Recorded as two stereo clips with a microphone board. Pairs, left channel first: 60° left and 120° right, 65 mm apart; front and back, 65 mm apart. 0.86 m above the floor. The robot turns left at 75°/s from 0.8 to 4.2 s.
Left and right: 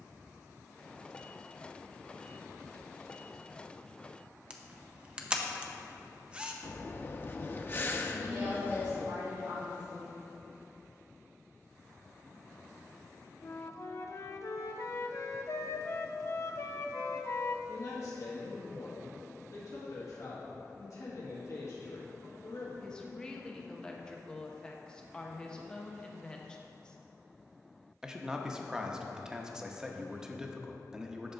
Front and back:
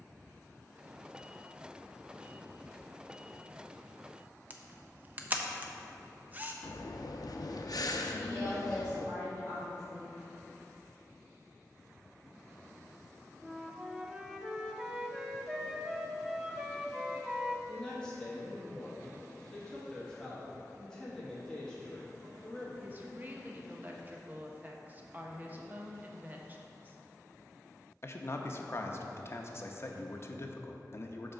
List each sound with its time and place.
4.5 s a camera shutter: 170° right, 0.6 m
6.6 s breathing: 5° left, 0.5 m
8.1 s a woman speaking: 140° right, 2.5 m
13.4 s a flute: 95° left, 0.6 m
17.7 s a man speaking: 75° left, 1.5 m
22.8 s a woman speaking: 130° left, 0.9 m
28.0 s a man speaking: 40° right, 0.7 m